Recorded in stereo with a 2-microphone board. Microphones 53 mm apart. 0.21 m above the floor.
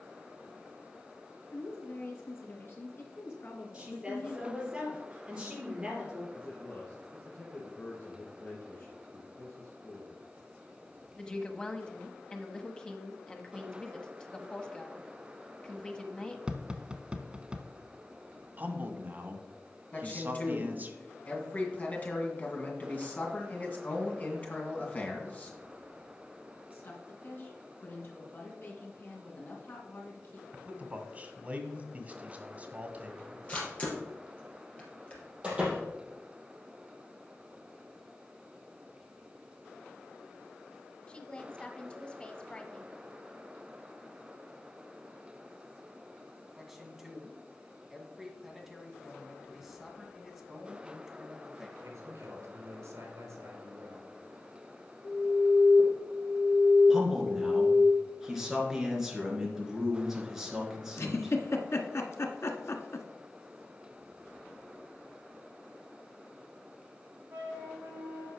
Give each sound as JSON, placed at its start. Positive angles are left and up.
{"t": 1.5, "sound": "a woman speaking", "side_deg": 50, "distance_m": 3.0}
{"t": 3.7, "sound": "a woman speaking", "side_deg": -15, "distance_m": 5.0}
{"t": 6.3, "sound": "a man speaking", "side_deg": 40, "distance_m": 2.0}
{"t": 11.2, "sound": "a woman speaking", "side_deg": 20, "distance_m": 1.0}
{"t": 16.5, "sound": "tapping", "side_deg": -20, "distance_m": 0.8}
{"t": 18.6, "sound": "a man speaking", "side_deg": -35, "distance_m": 1.3}
{"t": 19.9, "sound": "a man speaking", "side_deg": 30, "distance_m": 2.0}
{"t": 26.7, "sound": "a woman speaking", "side_deg": 45, "distance_m": 2.5}
{"t": 30.5, "sound": "a man speaking", "side_deg": -25, "distance_m": 1.4}
{"t": 33.5, "sound": "a camera shutter", "side_deg": 25, "distance_m": 3.5}
{"t": 35.4, "sound": "a door slam", "side_deg": -20, "distance_m": 4.5}
{"t": 41.1, "sound": "a woman speaking", "side_deg": 20, "distance_m": 1.4}
{"t": 46.6, "sound": "a man speaking", "side_deg": -5, "distance_m": 1.9}
{"t": 51.8, "sound": "a man speaking", "side_deg": -65, "distance_m": 3.5}
{"t": 55.0, "sound": "an alarm", "side_deg": -45, "distance_m": 5.5}
{"t": 56.9, "sound": "a man speaking", "side_deg": -5, "distance_m": 3.0}
{"t": 61.0, "sound": "a giggle", "side_deg": 65, "distance_m": 1.2}
{"t": 67.3, "sound": "a flute", "side_deg": -35, "distance_m": 4.0}